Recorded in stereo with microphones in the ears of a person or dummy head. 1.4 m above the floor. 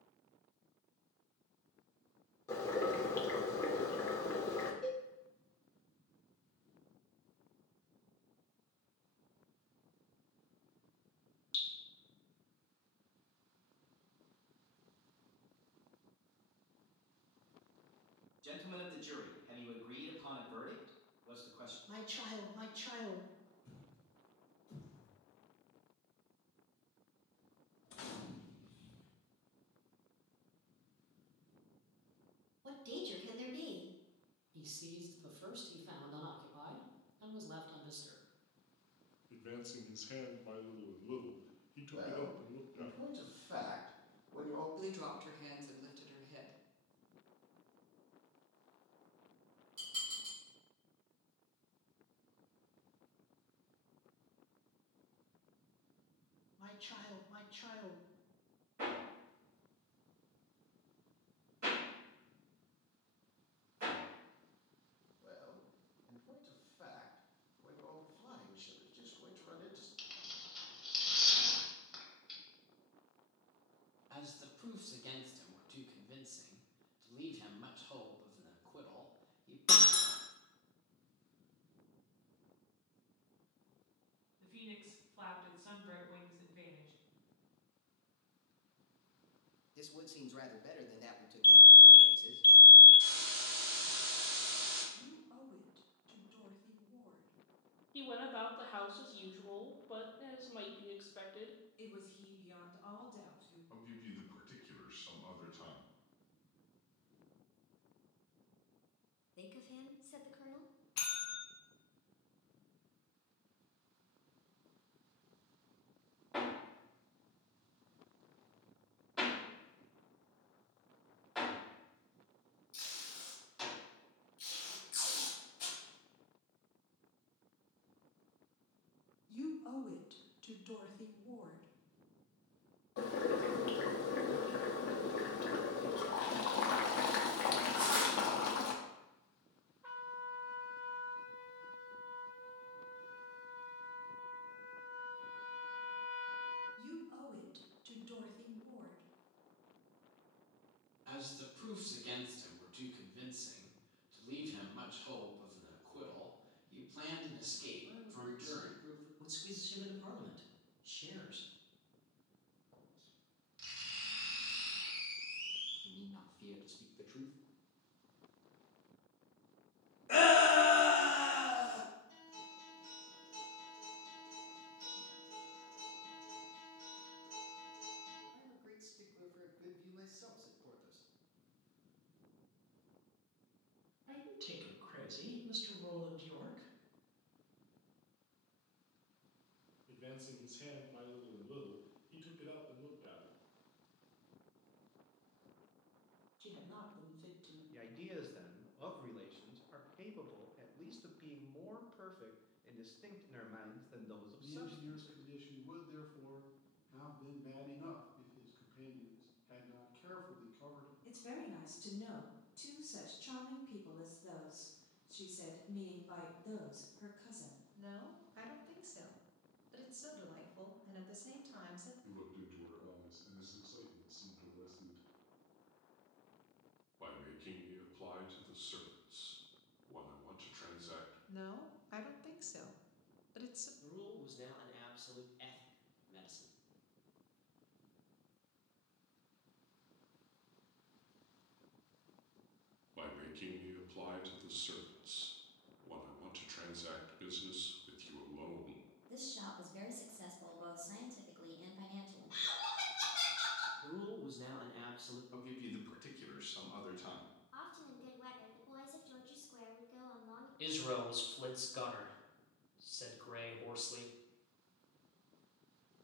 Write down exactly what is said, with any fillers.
Gentlemen of the jury, have you agreed upon a verdict? What's the question? My child, my child. What danger can there be? He seized the first he found unoccupied and was left undisturbed. Advancing his hand by little and little, he took well, it up and looked at it. In point of fact, when you openly dropped her hands and lifted her head, my child, my child. Well, in point of fact, when you're all flying, she was just going to run into... As the proofs against him were too convincing to leave him much hope of an acquittal, he... The phoenix flapped its sunbright wings and vanished. This wood seems rather better than that we took into the Yellow Faces. You owe it to Dorothy Ward. He went about the house as usual, but as might be expected. It was he beyond all doubt who... I'll give you the particulars some other time. Think of him, said the Colonel. You owe it to Dorothy Ward. You owe it to Dorothy Ward. As the proofs against him were too convincing to leave him much hope of an acquittal, he planned an escape from jury. What squeezes him into Parliament? Shares. You need not fear to speak the truth. I have a great stickler for a good view myself, said Porthos. I can take it crazy, Mister Roland York. Advancing his hand by little and little, he took it up and looked at it. She had not been fit to... The ideas, then, of relations are capable at least of being more perfect and distinct in our minds than those of substance. The engineer's condition would, therefore, have been bad enough if his companions had not carefully covered it. It's very nice to know two such charming people as those, she said, meaning by those her cousin. No, I don't think so. But it's so delightful, and at the same time, said... He looked into her eyes, and his excitement seemed to lessen. By making me apply to the servants, one I want to transact. No, I don't think so. But it's... The rule was now an absolute ethic of medicine. By making me apply to the servants, one I want to transact business with you alone. This shop was very successful both scientifically and financially. The rule was now an absolute... I'll give you the particulars some other time. Often in good weather, the boys of Georgia Square would go on long... Israel was Flint's gunner, said Gray hoarsely.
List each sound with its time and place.
2.5 s boiling: 10° left (ahead or behind), 0.6 m
4.8 s a cowbell: 10° left (ahead or behind), 1.2 m
11.5 s dripping: 80° left, 0.8 m
18.4 s a man speaking: 75° right (ahead or behind), 1.6 m
21.9 s a man speaking: 90° right, 1.7 m
23.6 s a thud: 40° left (ahead or behind), 1.5 m
27.9 s a gunshot: 60° left (ahead or behind), 0.6 m
32.6 s a woman speaking: 65° right (ahead or behind), 1.3 m
34.5 s a man speaking: 70° right (ahead or behind), 0.9 m
39.3 s a man speaking: 75° left (ahead or behind), 0.7 m
41.9 s a man speaking: 65° right (ahead or behind), 1.5 m
44.8 s a woman speaking: 70° right (ahead or behind), 1.0 m
49.8 s dishes clattering: 60° right (ahead or behind), 1.1 m
56.6 s a man speaking: 35° left (ahead or behind), 0.6 m
58.8 s hammering: 40° right (ahead or behind), 1.1 m
65.2 s a man speaking: 20° left (ahead or behind), 0.9 m
70.0 s tearing paper: 5° right (ahead or behind), 0.8 m
74.1 s a man speaking: 15° right (ahead or behind), 0.6 m
79.7 s breaking glass: 40° left (ahead or behind), 1.5 m
84.4 s a woman speaking: 45° right (ahead or behind), 1.9 m
89.8 s a man speaking: 80° left, 0.6 m
91.4 s a fire alarm: 20° left (ahead or behind), 1.5 m
93.0 s a hiss: 55° right (ahead or behind), 0.8 m
94.9 s a woman speaking: 20° right (ahead or behind), 0.9 m
97.9 s a woman speaking: 15° left (ahead or behind), 0.5 m
101.8 s a woman speaking: 50° left (ahead or behind), 1.1 m
103.7 s a man speaking: 20° left (ahead or behind), 1.3 m
109.4 s a woman speaking: 60° left (ahead or behind), 0.6 m
111.0 s a bell: 65° left (ahead or behind), 0.5 m
116.3 s hammering: centre (ahead or behind), 0.6 m
122.7 s tape being pulled: 40° left (ahead or behind), 1.3 m
129.3 s a woman speaking: 80° left, 1.0 m
133.0 s boiling: 55° left (ahead or behind), 0.6 m
137.8 s crushing: 55° right (ahead or behind), 1.3 m
139.8 s a trumpet: 10° right (ahead or behind), 0.6 m
146.8 s a woman speaking: 55° right (ahead or behind), 1.2 m
151.1 s a man speaking: 80° right, 1.5 m
157.8 s a man speaking: 80° right, 1.0 m
159.2 s a man speaking: 70° right (ahead or behind), 1.9 m
162.7 s writing: 35° right (ahead or behind), 0.9 m
165.8 s a man speaking: 20° left (ahead or behind), 0.7 m
170.1 s a shout: 35° left (ahead or behind), 0.9 m
172.1 s a guitar: 55° right (ahead or behind), 1.6 m
178.3 s a man speaking: 65° right (ahead or behind), 0.6 m
184.1 s a woman speaking: 60° right (ahead or behind), 1.3 m
189.9 s a man speaking: 50° right (ahead or behind), 2.0 m
196.4 s a woman speaking: 60° right (ahead or behind), 1.5 m
197.7 s a man speaking: 5° right (ahead or behind), 0.6 m
204.4 s a man speaking: 40° left (ahead or behind), 1.4 m
211.0 s a woman speaking: 55° left (ahead or behind), 1.0 m
217.8 s a woman speaking: 65° right (ahead or behind), 0.7 m
222.0 s a man speaking: 80° right, 1.4 m
227.0 s a man speaking: 20° right (ahead or behind), 1.2 m
231.3 s a woman speaking: 75° left (ahead or behind), 0.5 m
233.8 s a man speaking: 40° left (ahead or behind), 0.9 m
242.9 s a man speaking: 40° right (ahead or behind), 0.5 m
249.1 s a woman speaking: 45° right (ahead or behind), 0.7 m
252.3 s laughter: 75° left (ahead or behind), 0.8 m
253.8 s a man speaking: 20° right (ahead or behind), 0.6 m
255.3 s a man speaking: 60° left (ahead or behind), 0.9 m
257.5 s a woman speaking: 70° left (ahead or behind), 0.7 m
260.6 s a man speaking: 35° left (ahead or behind), 0.8 m